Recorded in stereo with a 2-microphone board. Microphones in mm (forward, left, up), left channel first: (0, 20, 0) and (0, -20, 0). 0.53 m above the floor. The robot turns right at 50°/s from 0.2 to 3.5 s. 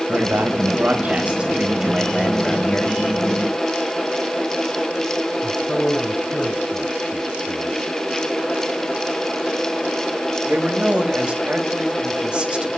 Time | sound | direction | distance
0.1 | a man speaking | 95° right | 3.5 m
5.4 | a man speaking | 30° left (ahead or behind) | 4 m
10.5 | a man speaking | 25° right (ahead or behind) | 3.5 m